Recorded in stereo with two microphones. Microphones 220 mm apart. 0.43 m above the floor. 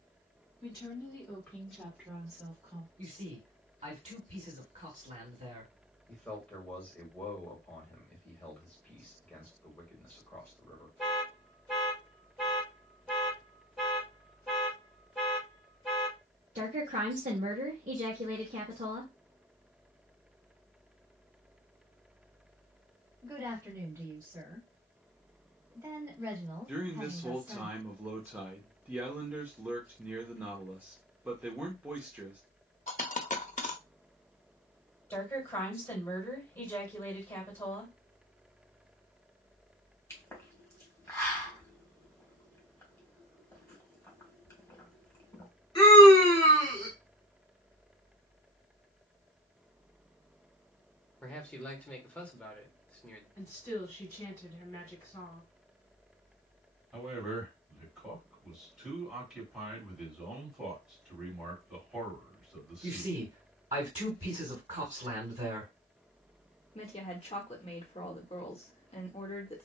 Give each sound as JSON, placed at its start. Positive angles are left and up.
{"t": 0.6, "sound": "a woman speaking", "side_deg": 25, "distance_m": 1.4}
{"t": 3.0, "sound": "a man speaking", "side_deg": -30, "distance_m": 1.6}
{"t": 6.1, "sound": "a man speaking", "side_deg": 5, "distance_m": 1.5}
{"t": 11.0, "sound": "an alarm", "side_deg": 0, "distance_m": 1.5}
{"t": 16.6, "sound": "a woman speaking", "side_deg": -35, "distance_m": 0.8}
{"t": 23.2, "sound": "a woman speaking", "side_deg": -15, "distance_m": 1.3}
{"t": 26.7, "sound": "a man speaking", "side_deg": -10, "distance_m": 0.7}
{"t": 32.9, "sound": "a dropped coin", "side_deg": 35, "distance_m": 0.5}
{"t": 35.1, "sound": "a woman speaking", "side_deg": 10, "distance_m": 1.9}
{"t": 40.1, "sound": "a pop", "side_deg": 10, "distance_m": 1.2}
{"t": 45.8, "sound": "a scream", "side_deg": 20, "distance_m": 1.5}
{"t": 51.2, "sound": "a man speaking", "side_deg": 5, "distance_m": 1.0}
{"t": 53.4, "sound": "a woman speaking", "side_deg": 15, "distance_m": 2.0}
{"t": 56.9, "sound": "a man speaking", "side_deg": -5, "distance_m": 2.0}
{"t": 62.8, "sound": "a man speaking", "side_deg": -30, "distance_m": 1.7}
{"t": 66.8, "sound": "a woman speaking", "side_deg": 30, "distance_m": 0.8}